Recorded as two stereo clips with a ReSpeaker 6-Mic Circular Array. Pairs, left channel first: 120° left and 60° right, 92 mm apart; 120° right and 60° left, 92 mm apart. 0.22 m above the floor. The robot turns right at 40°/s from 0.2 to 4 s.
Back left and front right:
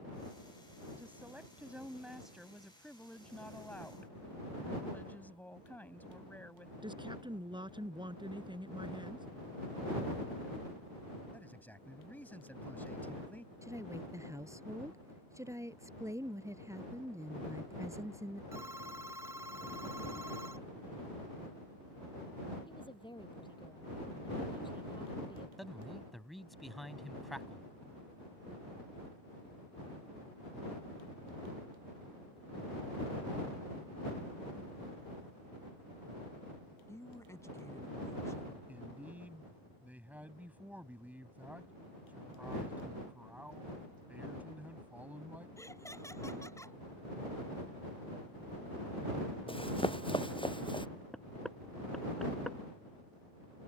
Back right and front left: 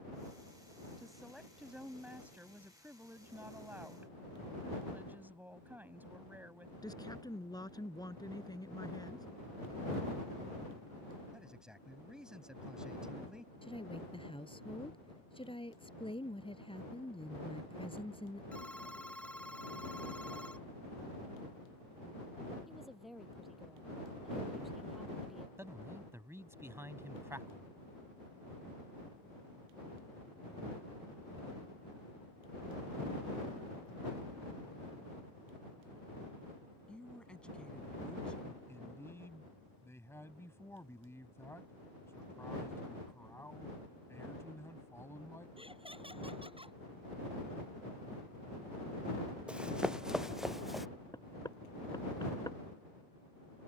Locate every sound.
1.0 s a woman speaking: 35° right; by 6.7 s 85° left
6.8 s a woman speaking: 80° right
11.3 s a man speaking: 125° left
13.6 s a woman speaking: 115° right
18.5 s a phone ringing: 60° right
22.7 s a woman speaking: 150° left
25.6 s a man speaking: 30° left
36.9 s a woman speaking: 165° left
38.7 s a man speaking: 110° right
45.6 s laughter: 60° left
49.5 s running footsteps: 140° left; by 50.9 s 150° left
51.1 s knocking: 155° right